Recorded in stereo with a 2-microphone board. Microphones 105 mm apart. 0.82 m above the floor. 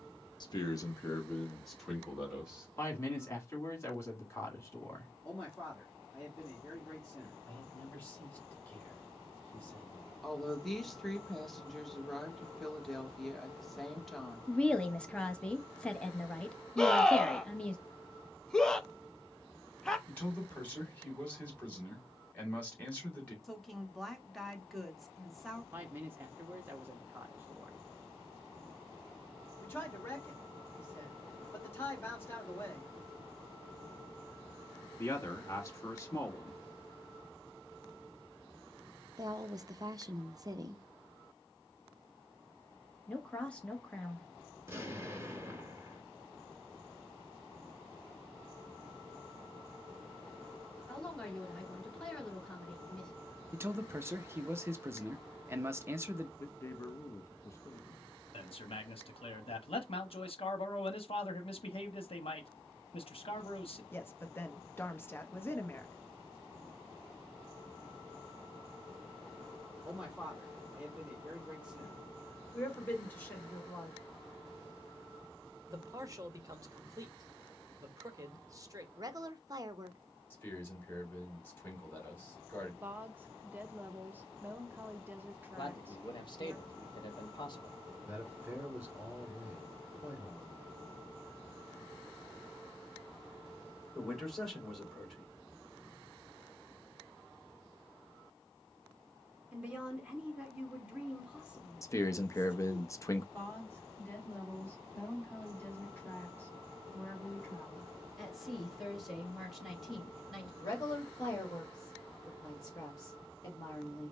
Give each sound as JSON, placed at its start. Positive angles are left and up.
{"t": 0.4, "sound": "a man speaking", "side_deg": 45, "distance_m": 0.9}
{"t": 2.8, "sound": "a man speaking", "side_deg": 25, "distance_m": 2.0}
{"t": 5.2, "sound": "a man speaking", "side_deg": 10, "distance_m": 1.7}
{"t": 7.5, "sound": "a man speaking", "side_deg": 20, "distance_m": 2.0}
{"t": 10.2, "sound": "a woman speaking", "side_deg": 0, "distance_m": 1.0}
{"t": 14.5, "sound": "a woman speaking", "side_deg": 10, "distance_m": 0.8}
{"t": 16.8, "sound": "a scream", "side_deg": 5, "distance_m": 0.6}
{"t": 20.1, "sound": "a man speaking", "side_deg": 15, "distance_m": 2.5}
{"t": 23.4, "sound": "a woman speaking", "side_deg": 0, "distance_m": 1.2}
{"t": 25.7, "sound": "a man speaking", "side_deg": -20, "distance_m": 0.8}
{"t": 29.6, "sound": "a man speaking", "side_deg": 25, "distance_m": 1.5}
{"t": 35.0, "sound": "a man speaking", "side_deg": 30, "distance_m": 1.8}
{"t": 39.2, "sound": "a woman speaking", "side_deg": -40, "distance_m": 0.5}
{"t": 43.1, "sound": "a woman speaking", "side_deg": 10, "distance_m": 0.8}
{"t": 44.6, "sound": "an explosion", "side_deg": -25, "distance_m": 1.8}
{"t": 50.9, "sound": "a woman speaking", "side_deg": 5, "distance_m": 2.0}
{"t": 53.5, "sound": "a man speaking", "side_deg": -25, "distance_m": 0.5}
{"t": 56.4, "sound": "a man speaking", "side_deg": 25, "distance_m": 0.6}
{"t": 58.3, "sound": "a man speaking", "side_deg": 65, "distance_m": 1.0}
{"t": 63.9, "sound": "a woman speaking", "side_deg": 20, "distance_m": 0.7}
{"t": 69.8, "sound": "a man speaking", "side_deg": -10, "distance_m": 3.0}
{"t": 72.5, "sound": "a woman speaking", "side_deg": 15, "distance_m": 2.0}
{"t": 75.7, "sound": "a man speaking", "side_deg": -35, "distance_m": 0.8}
{"t": 79.0, "sound": "a woman speaking", "side_deg": -35, "distance_m": 0.7}
{"t": 80.3, "sound": "a man speaking", "side_deg": 20, "distance_m": 2.5}
{"t": 82.8, "sound": "a woman speaking", "side_deg": -20, "distance_m": 0.7}
{"t": 85.6, "sound": "a man speaking", "side_deg": 45, "distance_m": 1.2}
{"t": 88.1, "sound": "a man speaking", "side_deg": -15, "distance_m": 2.0}
{"t": 94.0, "sound": "a man speaking", "side_deg": 5, "distance_m": 2.5}
{"t": 99.5, "sound": "a woman speaking", "side_deg": -10, "distance_m": 2.0}
{"t": 101.8, "sound": "a man speaking", "side_deg": 30, "distance_m": 0.6}
{"t": 103.3, "sound": "a woman speaking", "side_deg": 20, "distance_m": 3.0}
{"t": 108.2, "sound": "a woman speaking", "side_deg": 0, "distance_m": 2.0}
{"t": 110.6, "sound": "a woman speaking", "side_deg": 35, "distance_m": 1.3}